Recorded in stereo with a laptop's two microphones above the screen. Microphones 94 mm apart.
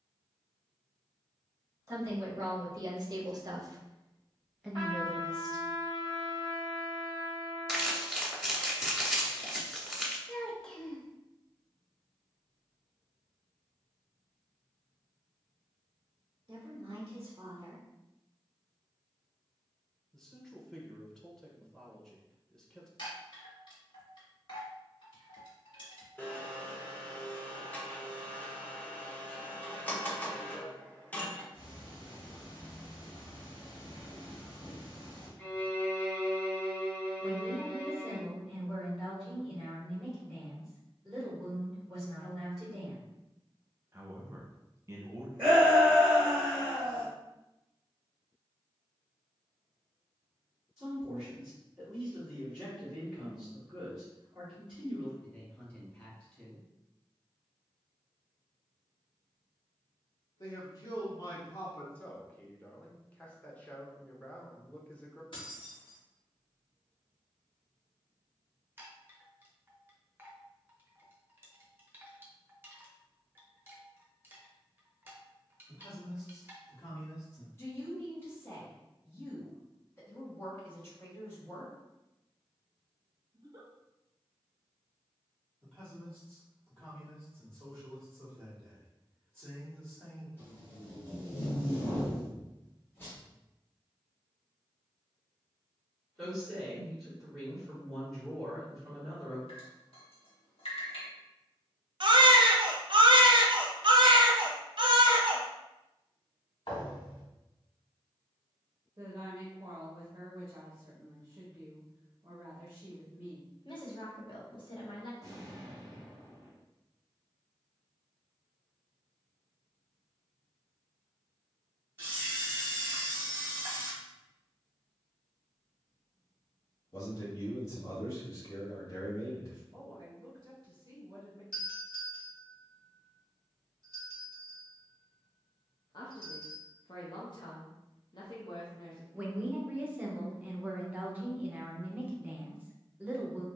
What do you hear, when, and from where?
1.9 s a woman speaking: 30° right (ahead or behind), 1.3 m; by 5.7 s 5° left (ahead or behind), 1.3 m
4.7 s a trumpet: 60° left (ahead or behind), 1.7 m
7.7 s crumpling: centre (ahead or behind), 1.2 m
10.3 s a child speaking: 10° left (ahead or behind), 0.9 m
16.5 s a woman speaking: 35° right (ahead or behind), 0.6 m
20.1 s a man speaking: 5° left (ahead or behind), 0.9 m
23.0 s a chime: 60° left (ahead or behind), 1.7 m
26.2 s a blender: 15° left (ahead or behind), 0.7 m
31.5 s ticking: 70° left (ahead or behind), 1.7 m
35.4 s a violin: 15° left (ahead or behind), 0.6 m
37.2 s a woman speaking: centre (ahead or behind), 1.8 m
43.9 s a man speaking: 30° right (ahead or behind), 0.9 m
45.4 s a shout: 15° right (ahead or behind), 1.8 m
50.8 s a man speaking: 5° left (ahead or behind), 1.7 m
55.2 s a man speaking: 15° left (ahead or behind), 0.9 m
60.4 s a man speaking: 45° left (ahead or behind), 1.2 m
62.0 s a man speaking: 15° left (ahead or behind), 0.8 m
65.3 s keys jangling: 65° left (ahead or behind), 1.1 m
68.8 s a chime: 20° right (ahead or behind), 0.7 m
75.7 s a man speaking: 40° left (ahead or behind), 1.6 m
77.6 s a woman speaking: 25° left (ahead or behind), 1.4 m
83.3 s a giggle: 40° right (ahead or behind), 0.7 m
85.6 s a man speaking: 10° left (ahead or behind), 1.8 m
90.4 s tape being pulled: 20° left (ahead or behind), 1.1 m
96.2 s a woman speaking: 5° left (ahead or behind), 1.9 m
99.5 s dripping: 85° left, 1.2 m
102.0 s a baby crying: 55° right (ahead or behind), 0.5 m
106.7 s a thud: 70° left (ahead or behind), 1.7 m
109.0 s a woman speaking: 25° right (ahead or behind), 1.0 m
113.7 s a woman speaking: 60° left (ahead or behind), 1.5 m
115.2 s an explosion: 40° left (ahead or behind), 1.2 m
122.0 s a camera shutter: 25° right (ahead or behind), 1.4 m
126.9 s a man speaking: 40° left (ahead or behind), 1.0 m
129.7 s a woman speaking: 40° right (ahead or behind), 1.8 m
131.5 s a doorbell: 30° right (ahead or behind), 1.9 m
135.9 s a woman speaking: 55° left (ahead or behind), 0.6 m
139.1 s a woman speaking: 15° right (ahead or behind), 0.6 m